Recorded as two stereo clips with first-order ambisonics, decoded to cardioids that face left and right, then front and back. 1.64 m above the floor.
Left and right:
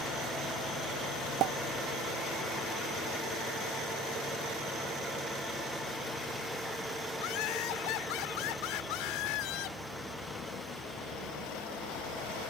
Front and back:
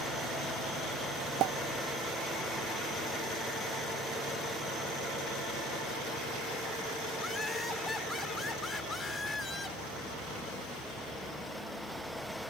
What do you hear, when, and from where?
1.4 s a pop: 135° right
7.2 s laughter: 80° left